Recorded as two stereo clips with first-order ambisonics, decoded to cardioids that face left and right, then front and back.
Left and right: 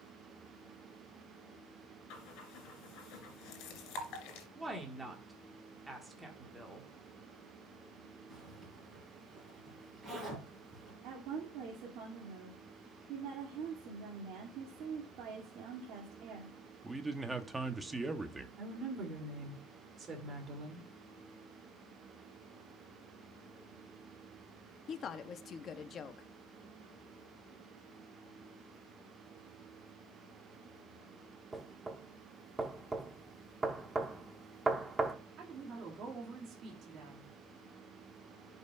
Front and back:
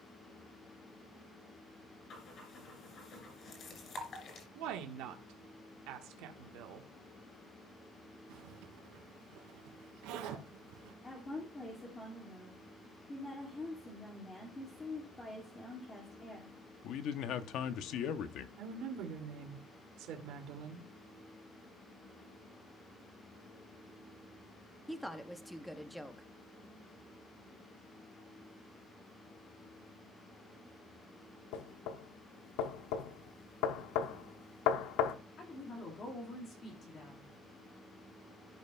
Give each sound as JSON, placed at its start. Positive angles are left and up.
{"t": 2.1, "sound": "breathing", "azimuth_deg": 60, "distance_m": 2.0}
{"t": 4.5, "sound": "a woman speaking", "azimuth_deg": -175, "distance_m": 1.3}
{"t": 8.3, "sound": "a zipper", "azimuth_deg": -165, "distance_m": 3.5}
{"t": 11.0, "sound": "a woman speaking", "azimuth_deg": -70, "distance_m": 1.8}
{"t": 16.8, "sound": "a man speaking", "azimuth_deg": -10, "distance_m": 0.7}
{"t": 18.6, "sound": "a woman speaking", "azimuth_deg": -150, "distance_m": 2.0}
{"t": 24.9, "sound": "a woman speaking", "azimuth_deg": 85, "distance_m": 0.6}
{"t": 31.5, "sound": "knocking", "azimuth_deg": -10, "distance_m": 0.8}
{"t": 35.4, "sound": "a woman speaking", "azimuth_deg": -50, "distance_m": 1.6}